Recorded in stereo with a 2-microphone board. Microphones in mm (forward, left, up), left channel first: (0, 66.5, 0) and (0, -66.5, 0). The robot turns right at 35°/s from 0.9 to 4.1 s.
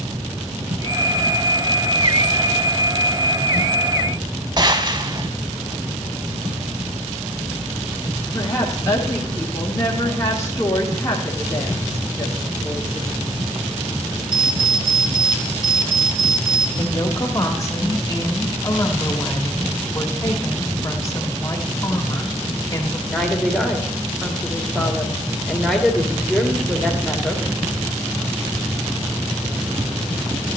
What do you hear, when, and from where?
4.6 s a gunshot: 35° right (ahead or behind), 0.7 m
8.3 s a woman speaking: 25° left (ahead or behind), 1.4 m
14.3 s an alarm clock: 35° right (ahead or behind), 1.7 m
16.8 s a woman speaking: 25° left (ahead or behind), 1.4 m
23.1 s a woman speaking: centre (ahead or behind), 1.8 m